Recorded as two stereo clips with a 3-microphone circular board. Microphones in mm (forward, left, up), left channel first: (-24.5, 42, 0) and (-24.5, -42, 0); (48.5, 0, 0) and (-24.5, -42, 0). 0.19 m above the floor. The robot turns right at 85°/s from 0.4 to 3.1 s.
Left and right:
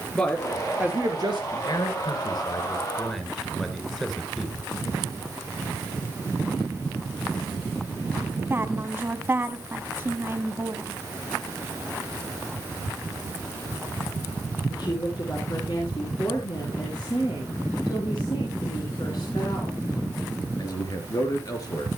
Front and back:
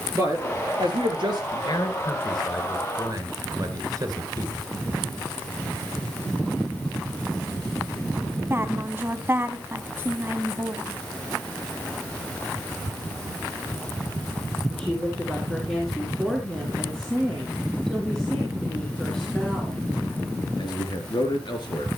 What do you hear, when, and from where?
0.1 s a man speaking: 165° left, 4 m; by 1.4 s 110° right, 4 m
1.5 s a man speaking: 40° left, 2.5 m; by 4.6 s 175° left, 2.5 m
8.5 s a woman speaking: 120° right, 1.2 m
14.7 s a woman speaking: 115° left, 3 m
20.6 s a man speaking: 50° left, 3 m